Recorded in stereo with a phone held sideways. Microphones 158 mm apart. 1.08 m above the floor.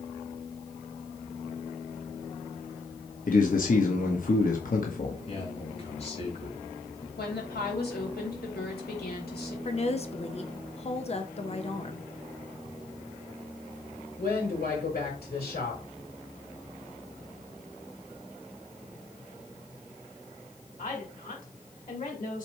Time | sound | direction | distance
3.3 | a man speaking | 60° left (ahead or behind) | 1.3 m
5.3 | a man speaking | 40° left (ahead or behind) | 3 m
7.2 | a woman speaking | 80° left | 2.5 m
9.7 | a woman speaking | 40° left (ahead or behind) | 1.0 m
14.2 | a woman speaking | 85° left | 4.5 m
20.8 | a woman speaking | 55° left (ahead or behind) | 3 m